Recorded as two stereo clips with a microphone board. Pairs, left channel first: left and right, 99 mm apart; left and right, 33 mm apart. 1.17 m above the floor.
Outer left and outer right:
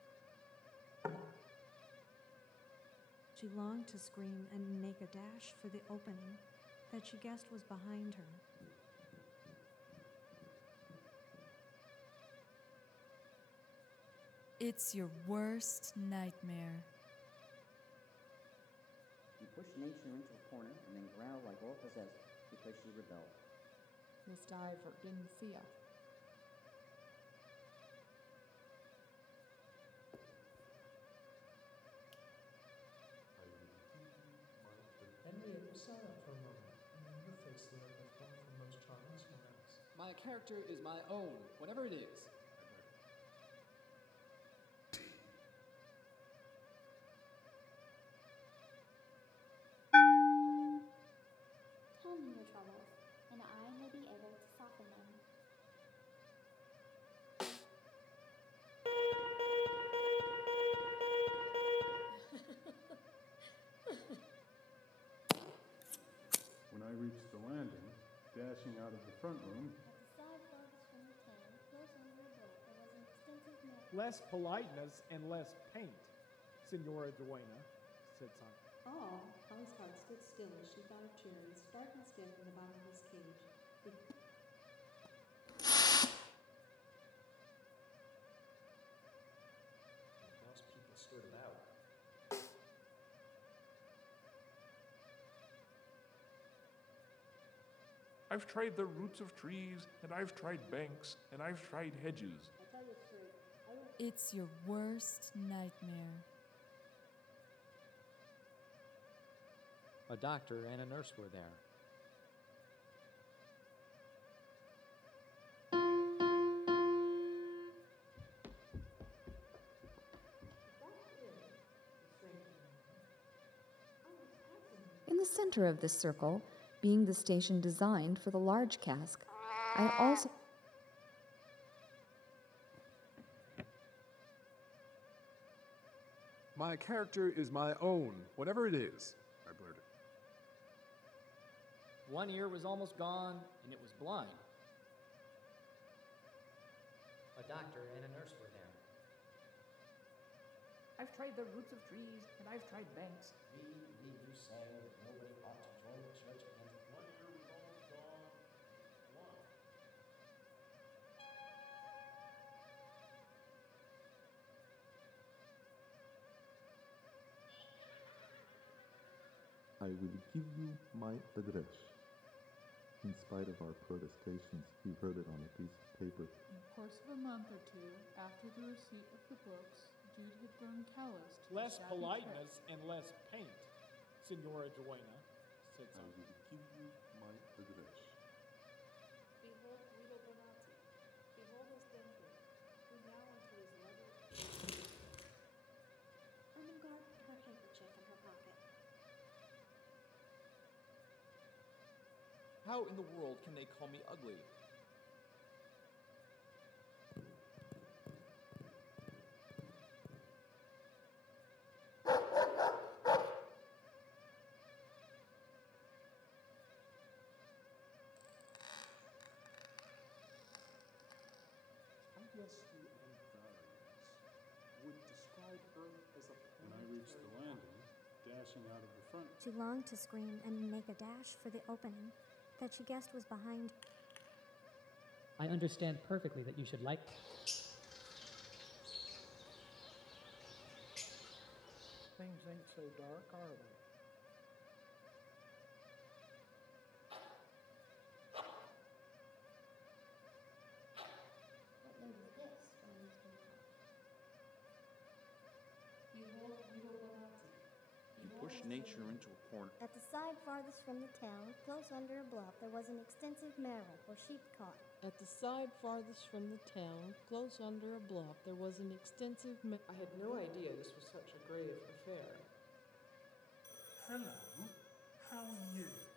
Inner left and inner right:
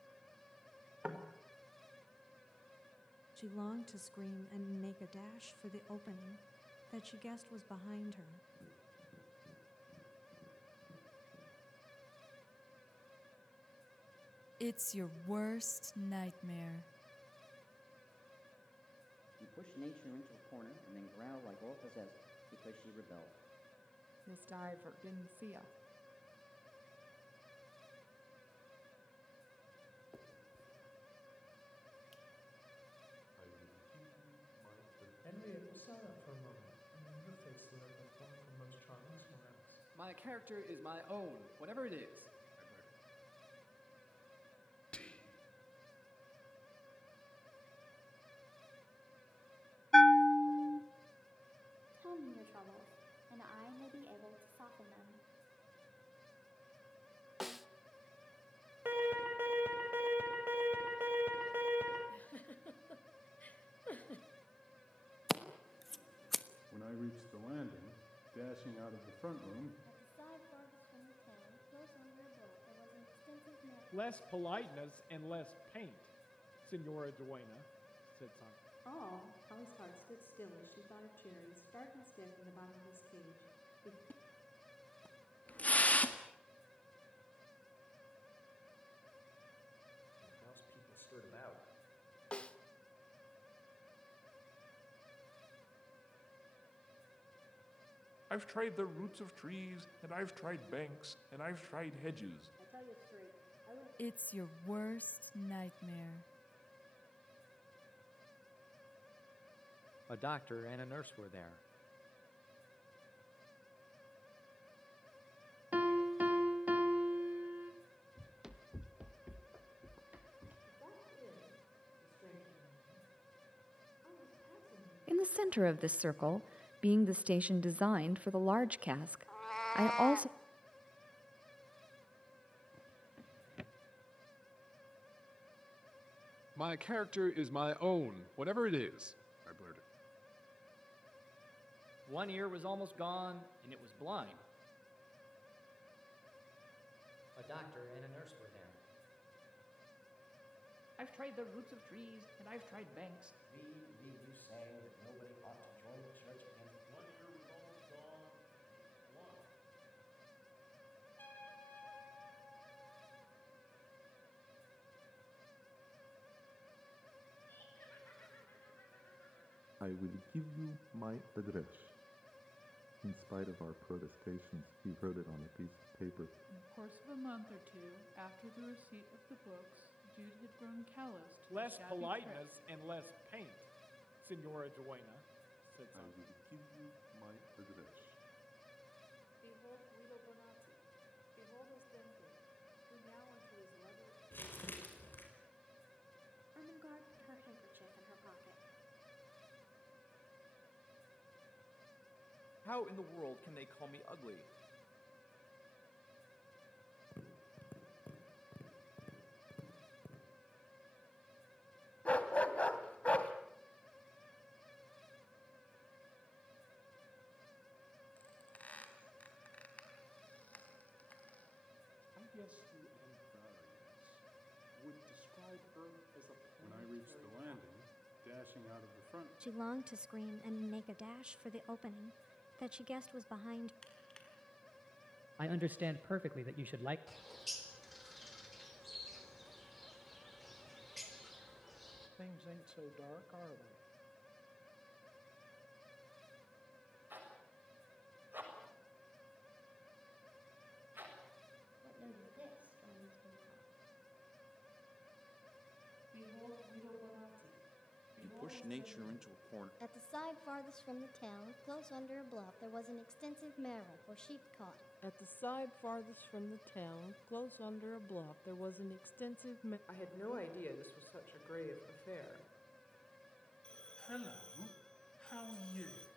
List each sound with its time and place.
1.0 s knocking: 30° right (ahead or behind), 3.5 m
3.4 s a woman speaking: 5° left (ahead or behind), 1.1 m
8.6 s tapping: 60° left (ahead or behind), 9.5 m
14.6 s a woman speaking: centre (ahead or behind), 0.6 m
19.4 s a man speaking: 30° left (ahead or behind), 2 m
24.3 s a woman speaking: 65° right (ahead or behind), 1.6 m
30.1 s a finger snap: centre (ahead or behind), 2.5 m
33.4 s a man speaking: 45° left (ahead or behind), 4.5 m
35.2 s a woman speaking: 65° left (ahead or behind), 6 m
40.0 s a man speaking: 65° right (ahead or behind), 2.5 m
44.9 s whispering: 35° left (ahead or behind), 0.5 m
49.9 s a bell: 10° left (ahead or behind), 0.8 m
51.9 s a woman speaking: 60° right (ahead or behind), 3.5 m
57.4 s a snare drum: 5° right (ahead or behind), 0.7 m
58.9 s an alarm: 85° right, 7.5 m
62.1 s a giggle: 50° left (ahead or behind), 1.4 m
65.3 s scissors: centre (ahead or behind), 1.2 m
66.7 s a man speaking: 10° right (ahead or behind), 2.5 m
69.8 s a woman speaking: 70° left (ahead or behind), 3 m
73.9 s a man speaking: 35° left (ahead or behind), 0.9 m
78.8 s a woman speaking: 85° left, 3.5 m
84.1 s a splash: 45° left (ahead or behind), 1.9 m
90.2 s a man speaking: 85° left, 4.5 m
92.3 s a snare drum: 30° left (ahead or behind), 1.1 m
98.3 s a man speaking: centre (ahead or behind), 1.4 m
102.6 s a woman speaking: 70° right (ahead or behind), 3 m
104.0 s a woman speaking: 60° left (ahead or behind), 0.5 m
110.1 s a man speaking: 60° left (ahead or behind), 0.7 m
115.7 s a piano: 55° right (ahead or behind), 2.5 m
118.2 s running footsteps: 10° right (ahead or behind), 1.9 m; by 120.6 s 55° right (ahead or behind), 3 m
120.7 s a woman speaking: 15° left (ahead or behind), 5.5 m
125.1 s a woman speaking: 45° right (ahead or behind), 0.7 m
129.3 s a cat meowing: 10° left (ahead or behind), 0.9 m
132.7 s a drawer: 20° right (ahead or behind), 0.6 m
136.6 s a man speaking: 30° right (ahead or behind), 0.6 m
142.1 s a man speaking: 45° right (ahead or behind), 1.6 m
147.4 s a man speaking: 5° right (ahead or behind), 5.5 m
151.0 s a man speaking: 35° right (ahead or behind), 2 m
153.5 s a man speaking: 65° left (ahead or behind), 6.5 m
156.8 s a man speaking: 15° right (ahead or behind), 6 m
161.2 s a trumpet: 75° left (ahead or behind), 7 m
167.5 s laughter: 75° left (ahead or behind), 8.5 m
169.8 s a man speaking: 60° right (ahead or behind), 0.9 m
176.5 s a woman speaking: 45° right (ahead or behind), 2 m
181.5 s a man speaking: 65° right (ahead or behind), 1.5 m
185.9 s a man speaking: 75° right (ahead or behind), 2.5 m
189.4 s a woman speaking: 90° left, 3.5 m
194.3 s crumpling: 85° left, 6 m
196.6 s a woman speaking: 80° right, 3.5 m
202.7 s a man speaking: 70° left (ahead or behind), 1.2 m
207.1 s tapping: 60° left (ahead or behind), 2.5 m
212.1 s a dog barking: 45° left (ahead or behind), 2.5 m
218.2 s a squeak: 50° left (ahead or behind), 4 m
222.2 s a man speaking: 40° right (ahead or behind), 2.5 m
226.6 s a man speaking: 75° right (ahead or behind), 2.5 m
229.4 s a woman speaking: 30° right (ahead or behind), 0.7 m
233.8 s crushing: 25° left (ahead or behind), 5 m
235.4 s a man speaking: 55° right (ahead or behind), 0.9 m
237.1 s a bird: centre (ahead or behind), 4.5 m
242.2 s a man speaking: 20° right (ahead or behind), 1.9 m
247.1 s a zipper: 85° right, 7.5 m
251.8 s a woman speaking: 50° right (ahead or behind), 6 m
256.1 s a woman speaking: 65° right (ahead or behind), 9 m
258.2 s a man speaking: 10° right (ahead or behind), 1.2 m
259.8 s a woman speaking: 25° left (ahead or behind), 1.7 m
265.0 s a woman speaking: 70° left (ahead or behind), 0.7 m
269.9 s a woman speaking: 75° left (ahead or behind), 3.5 m
273.6 s a man speaking: 30° left (ahead or behind), 3 m